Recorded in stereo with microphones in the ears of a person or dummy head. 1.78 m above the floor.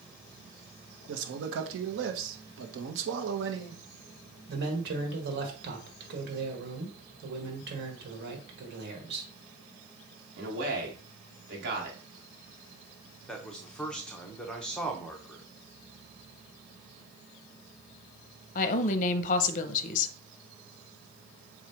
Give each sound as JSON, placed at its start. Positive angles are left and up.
{"t": 1.1, "sound": "a man speaking", "side_deg": -70, "distance_m": 1.1}
{"t": 4.5, "sound": "a man speaking", "side_deg": -60, "distance_m": 1.7}
{"t": 10.4, "sound": "a man speaking", "side_deg": -55, "distance_m": 1.6}
{"t": 13.3, "sound": "a man speaking", "side_deg": 5, "distance_m": 0.9}
{"t": 18.6, "sound": "a woman speaking", "side_deg": 50, "distance_m": 0.5}